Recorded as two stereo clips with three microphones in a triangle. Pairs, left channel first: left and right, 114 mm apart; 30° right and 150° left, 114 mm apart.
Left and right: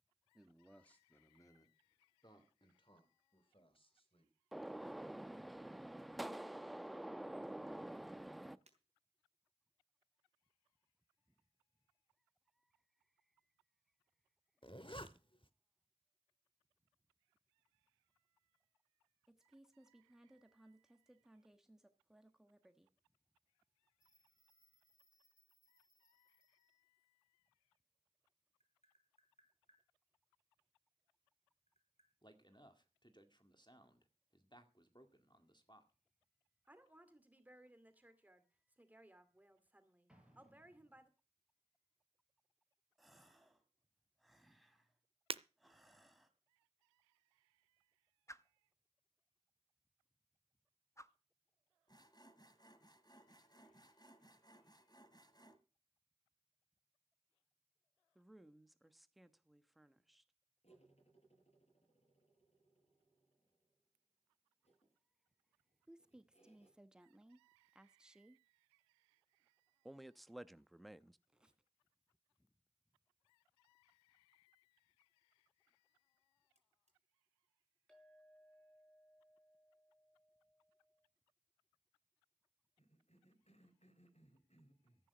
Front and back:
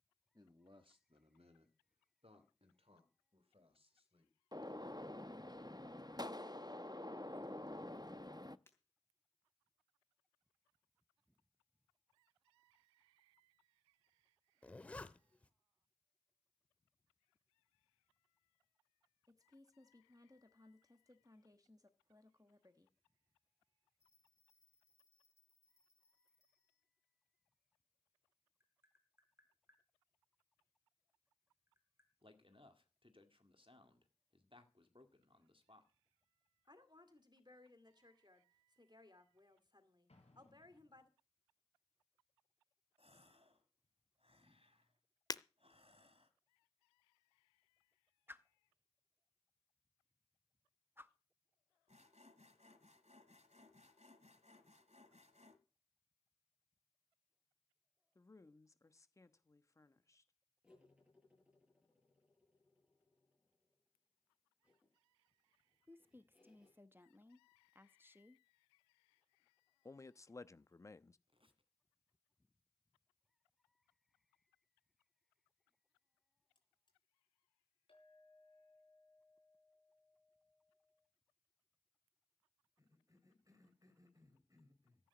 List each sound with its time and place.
0.3 s a man speaking: 170° right, 1.1 m; by 4.3 s 120° left, 3.5 m
4.5 s a gunshot: straight behind, 0.5 m
8.7 s breaking glass: 95° right, 3 m
14.6 s a zipper: 50° left, 0.9 m
19.3 s a woman speaking: 175° right, 1.3 m
24.0 s a bell: 45° right, 5 m
28.6 s tapping: 80° left, 4.5 m
32.2 s a man speaking: 125° left, 2 m
36.7 s a woman speaking: 165° right, 2.5 m
40.1 s an explosion: 5° right, 5 m
43.0 s a gasp: straight behind, 1.8 m
45.3 s breaking glass: 80° right, 0.5 m
48.3 s a whoosh: 105° left, 0.7 m
51.9 s sawing: 140° left, 1.6 m
58.1 s a woman speaking: straight ahead, 1.1 m
60.6 s cutlery clinking: 70° left, 8.5 m
65.9 s a woman speaking: 165° right, 0.8 m
69.8 s a man speaking: straight ahead, 0.6 m
71.3 s a squeak: 170° right, 2.0 m
76.5 s a buzzer: 75° right, 4.5 m
77.9 s a clink: 10° left, 7 m
82.8 s a cough: 90° left, 3 m